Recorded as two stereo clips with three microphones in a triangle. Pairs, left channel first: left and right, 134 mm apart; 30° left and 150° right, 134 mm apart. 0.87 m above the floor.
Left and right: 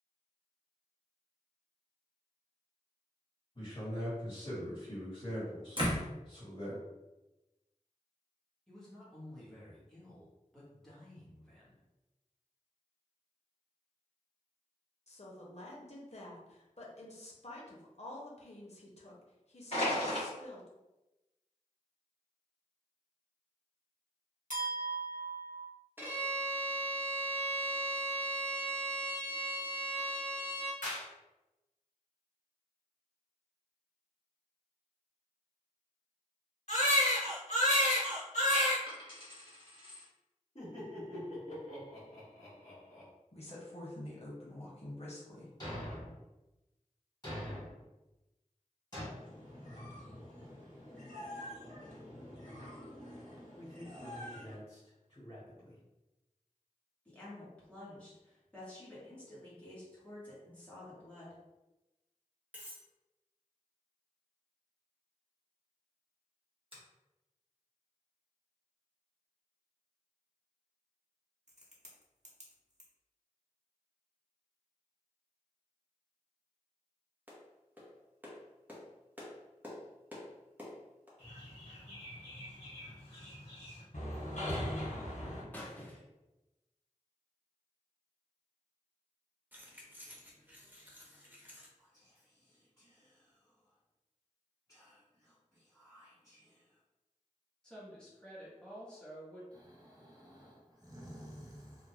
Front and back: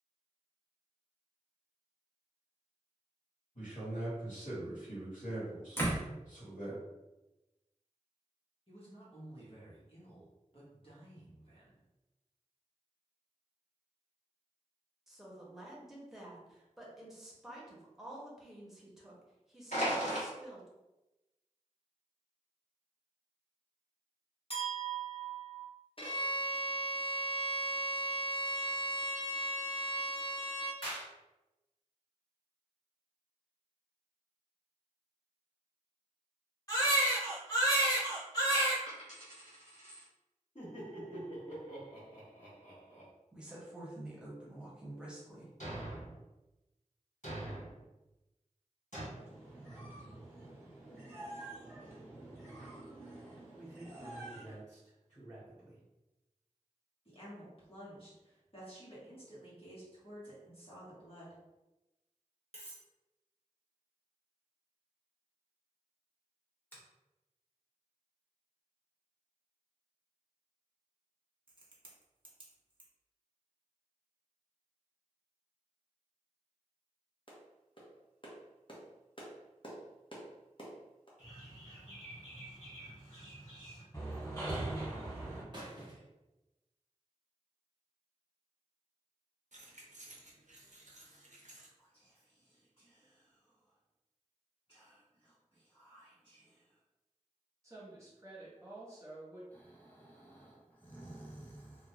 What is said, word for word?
We shall now consider a few examples so that He was not only very ill, but dying then. So the lad did that, but in spite of all the pains he took, he still spilled. We set forth in the open, walking briskly. We think we have advanced too rapidly. The animal plunged. Bathsheba instantly gazed towards it and saw the blood. Some discredit also would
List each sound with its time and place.
3.5 s a man speaking: 35° left, 1.9 m
5.8 s a door slam: 45° right, 0.8 m
8.7 s a man speaking: 5° left, 1.1 m
15.1 s a woman speaking: 125° left, 0.6 m
19.7 s crushing: 55° left, 1.2 m
24.5 s a clink: 75° left, 1.2 m
26.0 s a violin: 15° right, 0.6 m
30.8 s a clap: 75° left, 1.4 m
36.7 s a baby crying: 85° left, 0.9 m
38.9 s a dropped coin: 45° left, 1.2 m
40.5 s laughter: 60° left, 1.3 m
43.3 s a woman speaking: 130° left, 0.7 m
45.6 s a thud: 35° left, 1.8 m
49.2 s a squeak: 75° right, 1.1 m
53.5 s a man speaking: 50° left, 1.8 m
57.0 s a woman speaking: 15° left, 1.2 m
62.5 s cutlery clinking: 10° right, 1.0 m
66.7 s a finger snap: 45° right, 1.1 m
71.5 s a crack: 105° right, 0.7 m
77.3 s a clap: 15° right, 0.8 m
81.2 s a bird: 50° left, 1.7 m
83.9 s hammering: 90° left, 1.6 m
85.5 s a squeak: 165° left, 0.7 m
89.5 s keys jangling: 165° right, 0.5 m
91.8 s whispering: 40° left, 1.3 m
97.6 s a woman speaking: 170° left, 1.0 m
99.5 s snoring: 45° right, 0.6 m